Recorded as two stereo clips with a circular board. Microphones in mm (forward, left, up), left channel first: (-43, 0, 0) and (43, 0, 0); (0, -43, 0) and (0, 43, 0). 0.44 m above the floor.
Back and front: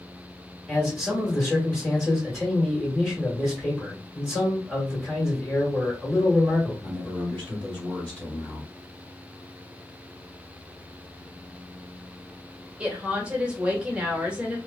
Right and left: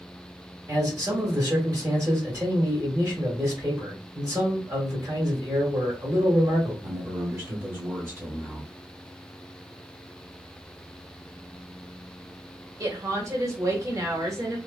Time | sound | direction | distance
0.7 | a man speaking | 100° left | 1.4 m
6.8 | a man speaking | 120° left | 1.5 m
12.8 | a woman speaking | 70° left | 0.9 m